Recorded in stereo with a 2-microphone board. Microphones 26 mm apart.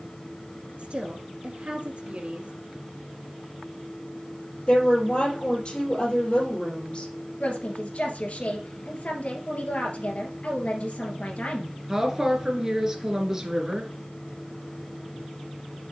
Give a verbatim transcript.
Still, it has its beauties. There were one or two other little rooms. Rose pink is just your shade, and someday when we go out together, I will lend you some of my diamonds. How far from here is Columbus River?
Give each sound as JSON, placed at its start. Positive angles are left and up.
{"t": 0.8, "sound": "a woman speaking", "side_deg": -60, "distance_m": 2.5}
{"t": 4.7, "sound": "a woman speaking", "side_deg": 40, "distance_m": 4.0}
{"t": 7.4, "sound": "a woman speaking", "side_deg": 65, "distance_m": 2.5}
{"t": 11.9, "sound": "a woman speaking", "side_deg": -25, "distance_m": 1.9}